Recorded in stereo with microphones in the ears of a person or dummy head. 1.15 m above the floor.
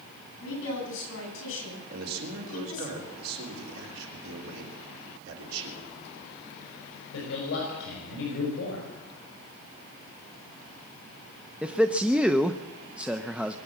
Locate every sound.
0.4 s a woman speaking: 75° left (ahead or behind), 10 m
1.9 s a man speaking: 85° right, 3.5 m
7.1 s a man speaking: 75° left (ahead or behind), 5.5 m
11.6 s a man speaking: 10° right (ahead or behind), 0.5 m